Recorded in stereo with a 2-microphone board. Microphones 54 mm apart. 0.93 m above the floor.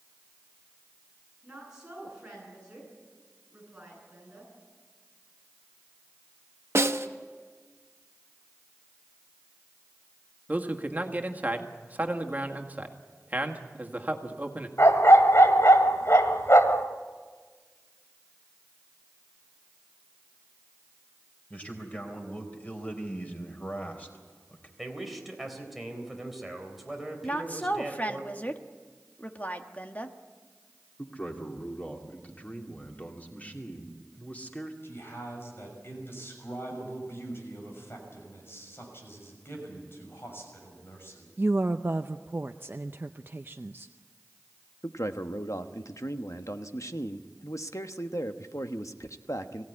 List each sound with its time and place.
1.4 s a woman speaking: 15° right (ahead or behind), 10 m
6.8 s a snare drum: 55° right (ahead or behind), 1.1 m
10.5 s a man speaking: 30° right (ahead or behind), 1.8 m
14.8 s a dog barking: 60° left (ahead or behind), 1.5 m
21.5 s a man speaking: 30° left (ahead or behind), 4 m
24.8 s a man speaking: centre (ahead or behind), 4 m
27.2 s a woman speaking: 30° left (ahead or behind), 1.4 m
31.0 s a man speaking: 30° left (ahead or behind), 2.5 m
34.8 s a man speaking: 45° left (ahead or behind), 6.5 m
41.4 s a woman speaking: 40° right (ahead or behind), 0.6 m
44.8 s a man speaking: 70° left (ahead or behind), 1.0 m